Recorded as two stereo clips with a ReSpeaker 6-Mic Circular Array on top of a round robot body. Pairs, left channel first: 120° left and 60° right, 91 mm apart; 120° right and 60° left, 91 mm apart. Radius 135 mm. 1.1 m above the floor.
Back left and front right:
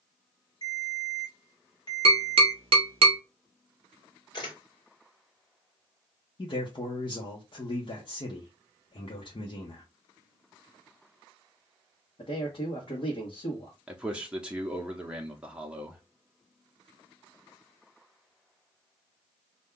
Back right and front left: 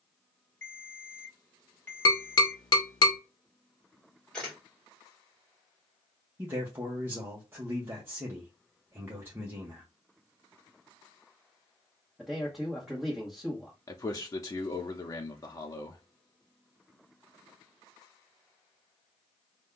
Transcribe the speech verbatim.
He therefore resolved to leave that city and go to Medina. A day or two after leaving Suwa, I pushed the two over the rim of the hollow.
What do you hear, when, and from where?
0.6 s a ringtone: 165° left, 1.4 m
2.0 s tapping: 70° right, 0.5 m
4.3 s a camera shutter: 160° left, 1.4 m
6.4 s a man speaking: 120° left, 1.0 m
12.2 s a man speaking: 145° left, 1.2 m
13.9 s a man speaking: 135° right, 0.8 m